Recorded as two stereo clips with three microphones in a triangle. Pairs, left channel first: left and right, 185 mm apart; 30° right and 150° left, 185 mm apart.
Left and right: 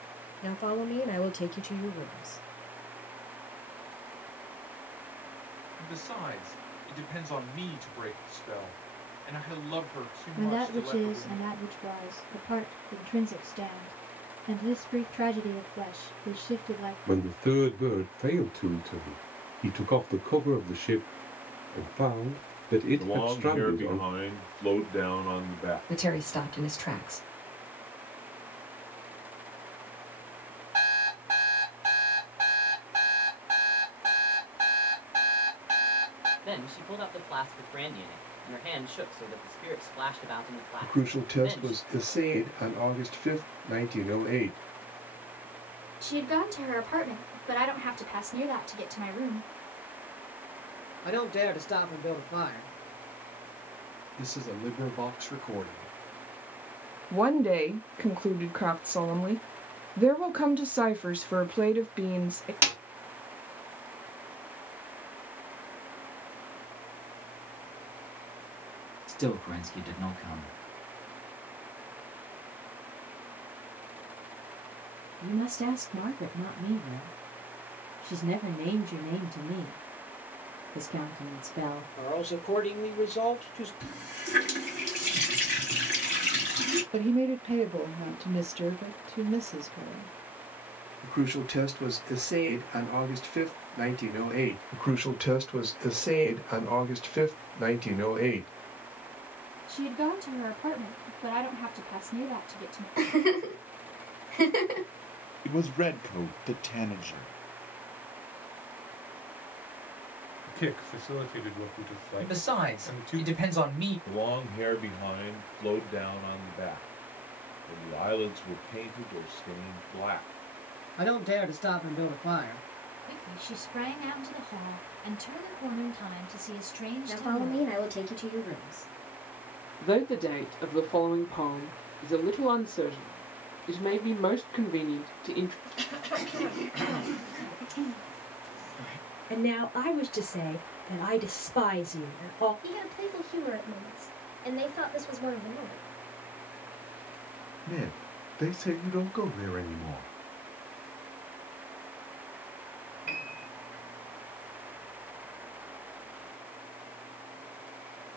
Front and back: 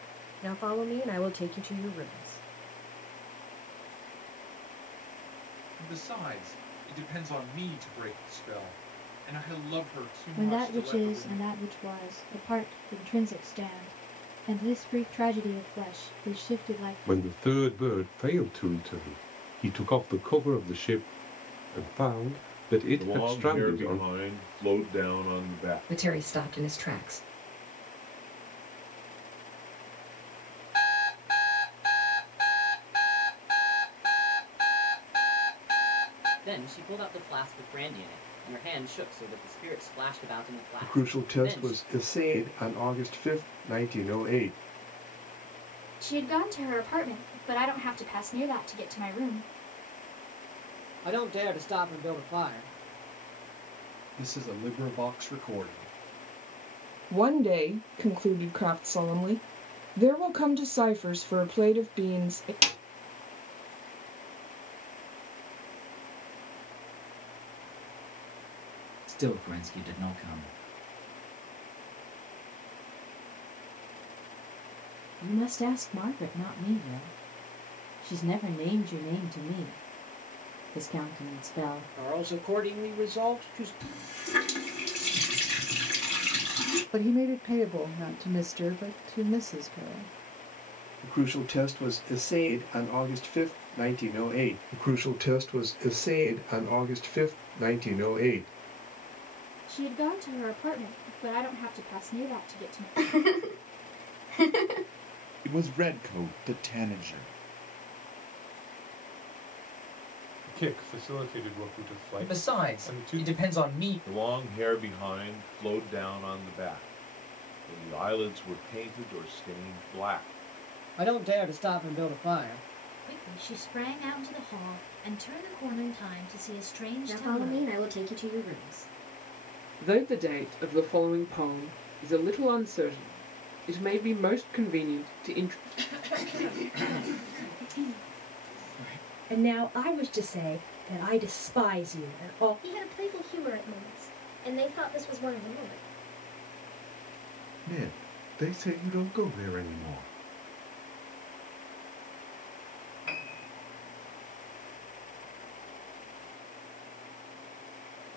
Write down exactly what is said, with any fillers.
Now follow me and I will take you to your rooms. Besides, it depends on me to break the spell, and I love her too when much to let her. When that which is and that which was, apart, the intrinsic stand, and this brief tragedy of flesh is shifted like... When the third bird failed to return, he took off the cover of the ship and found that it the had stranded hair behind, on... flowed down on the back. Materi stopped in his tracks. Then she pulled out the flask with brandy in it, and her hand shook so that the spirit splashed about in the flask. The crucial test was essayed on August fifth, nineteen oh eight. She had gone to her apartment, but I don't have to pass near that to get to my room. I don't dare to stop and build a fire. This is a LibriVox recording. One day, concluded Kraft solemnly, there will come to Cyphers for a plate of beans... Still, Kerensky did not come. You must ask Margaret, not me, Will. She's never named your name to me. His countenance fell. Charles accordingly resolved to... But he made it payable, not to Mister, but to Missus Carroll. The crucial test was essayed on August fifth, nineteen oh eight. The crucial test was essayed on August fifth, nineteen oh eight. She had gone to her apartment, but I don't have to pass near that to get to my... It was Redcoat, the tanager. The kick facilitated Rokuta's flight. Besides, and the two... it depends on me. The long hair behind flowed down on the back, and the eyelids were painted or stained black. I don't dare to stop and build a fire. Quickly, she sprang out into the hall and turned the corner in time to see a strange... Now follow me and I will take you to your rooms. Though the date of the following poem is a little uncertain, it may be most convenient to int- And now I wish to say that I despise you and all. He had a playful humor at moments, and they thought this was one of the many. Ned, they say you don't go there anymore.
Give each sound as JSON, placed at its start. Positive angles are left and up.
{"t": 0.4, "sound": "a woman speaking", "azimuth_deg": 50, "distance_m": 0.5}
{"t": 5.8, "sound": "a man speaking", "azimuth_deg": 170, "distance_m": 1.3}
{"t": 10.4, "sound": "a woman speaking", "azimuth_deg": -120, "distance_m": 1.3}
{"t": 17.1, "sound": "a man speaking", "azimuth_deg": -115, "distance_m": 0.7}
{"t": 23.0, "sound": "a man speaking", "azimuth_deg": 175, "distance_m": 0.7}
{"t": 25.9, "sound": "a woman speaking", "azimuth_deg": 155, "distance_m": 1.3}
{"t": 30.7, "sound": "an alarm clock", "azimuth_deg": -50, "distance_m": 1.3}
{"t": 36.5, "sound": "a man speaking", "azimuth_deg": -170, "distance_m": 1.0}
{"t": 40.8, "sound": "a man speaking", "azimuth_deg": -110, "distance_m": 0.9}
{"t": 46.0, "sound": "a woman speaking", "azimuth_deg": -70, "distance_m": 1.4}
{"t": 51.0, "sound": "a man speaking", "azimuth_deg": 100, "distance_m": 0.7}
{"t": 54.2, "sound": "a man speaking", "azimuth_deg": -175, "distance_m": 1.2}
{"t": 57.1, "sound": "a woman speaking", "azimuth_deg": -165, "distance_m": 0.6}
{"t": 62.6, "sound": "a snare drum", "azimuth_deg": -165, "distance_m": 0.9}
{"t": 69.1, "sound": "a man speaking", "azimuth_deg": 175, "distance_m": 0.9}
{"t": 75.2, "sound": "a woman speaking", "azimuth_deg": -90, "distance_m": 0.7}
{"t": 82.0, "sound": "a man speaking", "azimuth_deg": 130, "distance_m": 1.0}
{"t": 83.8, "sound": "a running tap", "azimuth_deg": -85, "distance_m": 1.5}
{"t": 86.9, "sound": "a woman speaking", "azimuth_deg": -135, "distance_m": 0.6}
{"t": 91.0, "sound": "a man speaking", "azimuth_deg": -80, "distance_m": 1.1}
{"t": 94.7, "sound": "a man speaking", "azimuth_deg": -175, "distance_m": 1.0}
{"t": 99.7, "sound": "a woman speaking", "azimuth_deg": -55, "distance_m": 1.4}
{"t": 103.0, "sound": "a giggle", "azimuth_deg": -75, "distance_m": 1.6}
{"t": 105.5, "sound": "a man speaking", "azimuth_deg": 125, "distance_m": 0.5}
{"t": 110.5, "sound": "a man speaking", "azimuth_deg": 85, "distance_m": 0.8}
{"t": 112.2, "sound": "a man speaking", "azimuth_deg": -95, "distance_m": 1.5}
{"t": 114.1, "sound": "a man speaking", "azimuth_deg": 60, "distance_m": 0.6}
{"t": 121.0, "sound": "a man speaking", "azimuth_deg": 95, "distance_m": 1.0}
{"t": 123.0, "sound": "a woman speaking", "azimuth_deg": -50, "distance_m": 1.4}
{"t": 127.1, "sound": "a woman speaking", "azimuth_deg": 170, "distance_m": 0.9}
{"t": 129.8, "sound": "a woman speaking", "azimuth_deg": 150, "distance_m": 0.9}
{"t": 135.7, "sound": "throat clearing", "azimuth_deg": 180, "distance_m": 1.1}
{"t": 139.3, "sound": "a woman speaking", "azimuth_deg": 120, "distance_m": 0.9}
{"t": 142.6, "sound": "a woman speaking", "azimuth_deg": -55, "distance_m": 1.3}
{"t": 147.7, "sound": "a man speaking", "azimuth_deg": 175, "distance_m": 0.9}
{"t": 153.1, "sound": "a piano", "azimuth_deg": 100, "distance_m": 1.2}